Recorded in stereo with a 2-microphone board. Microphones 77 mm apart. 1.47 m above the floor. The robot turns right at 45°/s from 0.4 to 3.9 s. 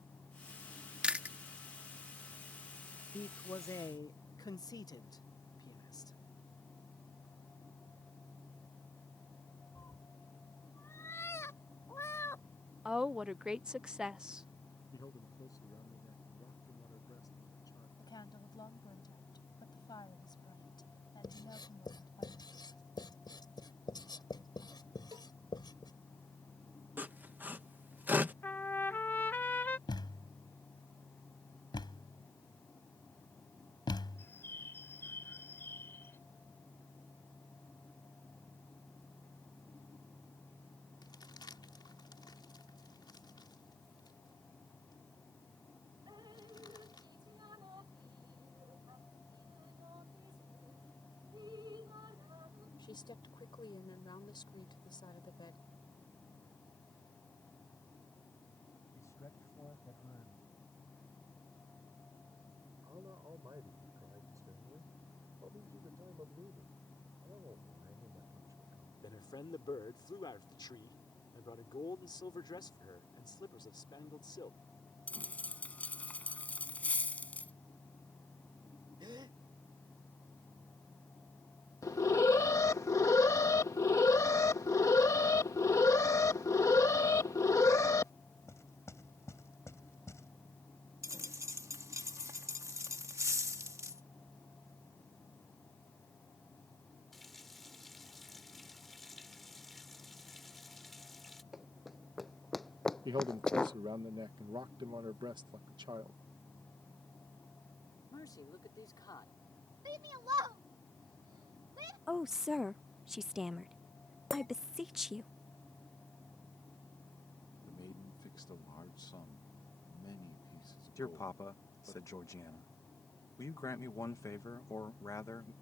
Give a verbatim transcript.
He was a conceited pianist. Oh, what a great success. He held him closely around the neck and rocked him on her breast like a child. The candle had long burnt out, but the fire was bright, and he knelt a moment by She stepped quickly in and round the screen to the side of the bed. He stretched forth her hand. Allah Almighty, he cried despairingly. What will be the time of leaving? I won't mind when that much will come. Then her friend the bird flew out of the tree and brought a gold and silver dress for her and slippers of spangled silk. He held him closer around the neck and rocked him on her breast like a child. Mercy, look at these cot. Leave me alone! Leave Oh, sir, she stammered. I beseech you. The maiden fixed a large sum, many pieces of Dear gold. Papa, said Georgiana, will you grant me one favor, or rather,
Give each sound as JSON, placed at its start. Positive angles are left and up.
{"t": 1.0, "sound": "chewing", "side_deg": -15}
{"t": 3.1, "sound": "a man speaking", "side_deg": 25}
{"t": 9.8, "sound": "a cat meowing", "side_deg": 35}
{"t": 12.8, "sound": "a woman speaking", "side_deg": -10}
{"t": 14.9, "sound": "a man speaking", "side_deg": 50}
{"t": 18.0, "sound": "a woman speaking", "side_deg": 65}
{"t": 21.2, "sound": "writing", "side_deg": 65}
{"t": 25.1, "sound": "a cowbell", "side_deg": -70}
{"t": 27.0, "sound": "sawing", "side_deg": -20}
{"t": 28.4, "sound": "a trumpet", "side_deg": 25}
{"t": 29.9, "sound": "a thud", "side_deg": 75}
{"t": 34.2, "sound": "a bird", "side_deg": 30}
{"t": 41.0, "sound": "crumpling", "side_deg": 70}
{"t": 46.1, "sound": "dripping", "side_deg": -75}
{"t": 52.8, "sound": "a woman speaking", "side_deg": 80}
{"t": 59.0, "sound": "a man speaking", "side_deg": 40}
{"t": 62.8, "sound": "a man speaking", "side_deg": -45}
{"t": 69.0, "sound": "a man speaking", "side_deg": 70}
{"t": 75.1, "sound": "a dropped coin", "side_deg": 20}
{"t": 79.0, "sound": "a gasp", "side_deg": -75}
{"t": 81.8, "sound": "an alarm", "side_deg": 45}
{"t": 88.5, "sound": "knocking", "side_deg": 35}
{"t": 91.0, "sound": "a dropped coin", "side_deg": -40}
{"t": 97.1, "sound": "a running tap", "side_deg": 5}
{"t": 101.5, "sound": "running footsteps", "side_deg": -5}
{"t": 103.0, "sound": "a man speaking", "side_deg": -80}
{"t": 108.1, "sound": "a man speaking", "side_deg": 60}
{"t": 109.8, "sound": "a shout", "side_deg": -70}
{"t": 112.1, "sound": "a woman speaking", "side_deg": -5}
{"t": 114.3, "sound": "a clink", "side_deg": 5}
{"t": 117.7, "sound": "a man speaking", "side_deg": 65}
{"t": 121.0, "sound": "a man speaking", "side_deg": 45}